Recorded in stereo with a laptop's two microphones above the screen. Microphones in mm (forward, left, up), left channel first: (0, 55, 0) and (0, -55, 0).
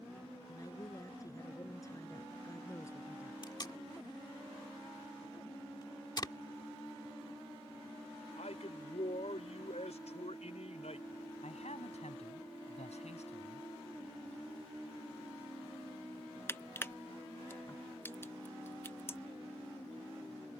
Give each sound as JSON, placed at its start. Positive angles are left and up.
{"t": 0.5, "sound": "a woman speaking", "side_deg": 30}
{"t": 3.4, "sound": "tape being pulled", "side_deg": 40}
{"t": 8.4, "sound": "a man speaking", "side_deg": 80}
{"t": 11.4, "sound": "a man speaking", "side_deg": 85}
{"t": 16.5, "sound": "crushing", "side_deg": 20}